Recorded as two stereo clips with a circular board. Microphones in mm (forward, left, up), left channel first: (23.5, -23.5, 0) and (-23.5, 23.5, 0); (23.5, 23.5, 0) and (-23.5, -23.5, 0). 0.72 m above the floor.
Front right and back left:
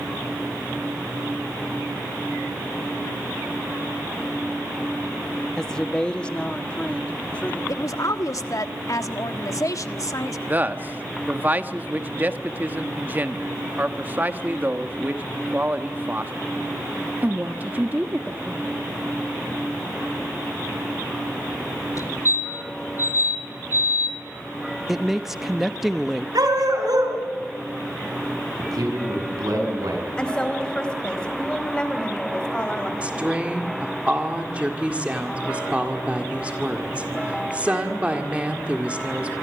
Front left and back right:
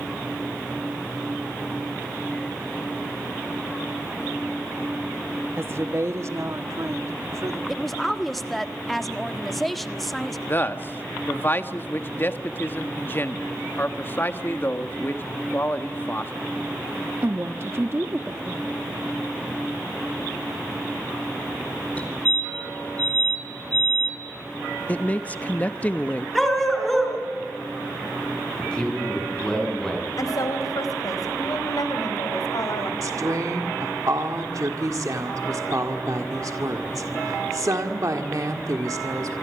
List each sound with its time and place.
5.6 s a woman speaking: 120° right, 1.2 m; by 7.6 s 110° right, 2 m
7.7 s a woman speaking: 45° right, 1.4 m
10.5 s a man speaking: 85° left, 1.3 m
17.2 s a woman speaking: 175° right, 1.2 m
22.0 s a fire alarm: 20° right, 4 m
24.9 s a man speaking: 55° left, 0.8 m
26.4 s a dog barking: 130° left, 4.5 m
28.6 s a man speaking: 120° left, 9 m
30.2 s a woman speaking: 30° left, 4.5 m
33.0 s a woman speaking: 160° right, 1.8 m